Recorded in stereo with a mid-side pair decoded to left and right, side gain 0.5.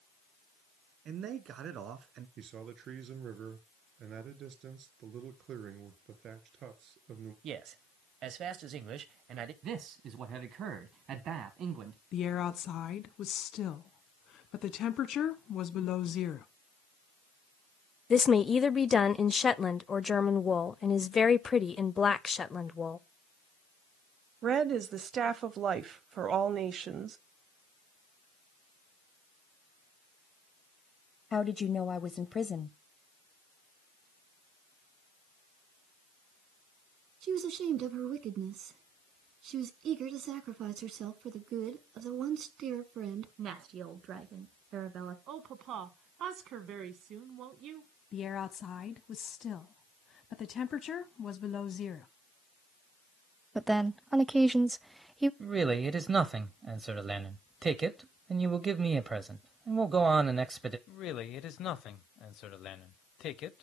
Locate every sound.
1.1 s a man speaking: 65° right, 1.4 m
2.4 s a man speaking: 65° right, 1.6 m
7.4 s a man speaking: 65° right, 1.0 m
9.6 s a man speaking: 65° right, 1.2 m
12.1 s a woman speaking: 60° left, 1.0 m
18.1 s a woman speaking: 35° left, 0.5 m
24.4 s a woman speaking: 55° right, 0.8 m
31.3 s a woman speaking: 40° left, 0.6 m
37.2 s a woman speaking: 65° right, 1.4 m
43.4 s a woman speaking: 70° right, 1.6 m
45.3 s a woman speaking: 70° right, 1.5 m
48.1 s a woman speaking: 50° left, 0.7 m
53.5 s a woman speaking: 15° right, 0.5 m
55.4 s a man speaking: 40° right, 0.6 m
60.9 s a man speaking: 60° left, 0.7 m